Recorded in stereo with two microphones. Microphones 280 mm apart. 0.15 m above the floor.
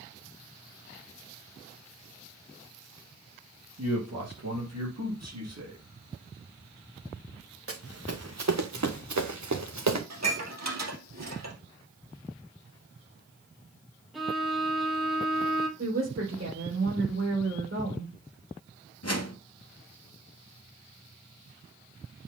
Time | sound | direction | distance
3.8 | a man speaking | 60° right (ahead or behind) | 4.5 m
7.7 | running footsteps | 55° right (ahead or behind) | 1.4 m
10.1 | dishes clattering | 70° right (ahead or behind) | 2.5 m
14.1 | a violin | centre (ahead or behind) | 1.5 m
15.8 | a woman speaking | 50° right (ahead or behind) | 4.5 m
19.0 | a whoosh | 60° left (ahead or behind) | 1.2 m